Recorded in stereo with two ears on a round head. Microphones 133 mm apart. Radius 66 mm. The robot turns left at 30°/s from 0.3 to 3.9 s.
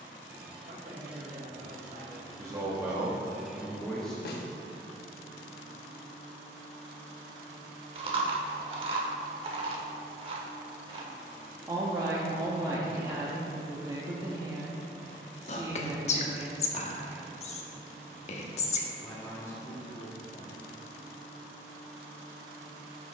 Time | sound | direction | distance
0.7 | a man speaking | 65° right | 1.6 m
2.4 | a man speaking | 140° right | 1.0 m
4.2 | a snare drum | 75° left (ahead or behind) | 0.7 m
8.0 | chewing | 40° right (ahead or behind) | 0.9 m
11.7 | a woman speaking | 25° right (ahead or behind) | 0.7 m
15.5 | whispering | 50° left (ahead or behind) | 0.9 m
19.0 | a man speaking | 20° left (ahead or behind) | 1.0 m